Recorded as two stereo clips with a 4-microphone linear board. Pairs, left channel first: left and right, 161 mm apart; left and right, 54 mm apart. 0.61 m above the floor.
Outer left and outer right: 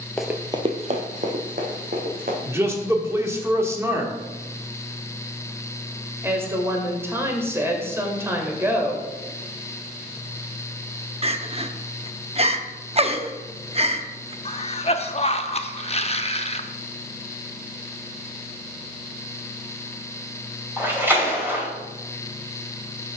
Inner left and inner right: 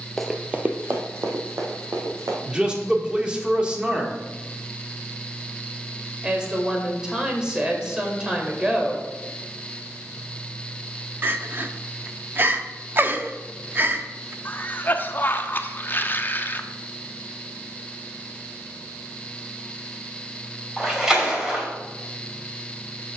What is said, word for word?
Just the place for a snark. As the one in time said some time ago.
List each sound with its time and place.
0.2 s running footsteps: 5° left (ahead or behind), 0.8 m; by 2.3 s 60° right (ahead or behind), 3.5 m
2.4 s a man speaking: 15° right (ahead or behind), 1.4 m
6.2 s a woman speaking: 15° right (ahead or behind), 2.0 m
11.2 s crying: 40° right (ahead or behind), 0.6 m
14.4 s a cough: 35° left (ahead or behind), 0.8 m
20.8 s a splash: 10° right (ahead or behind), 2.5 m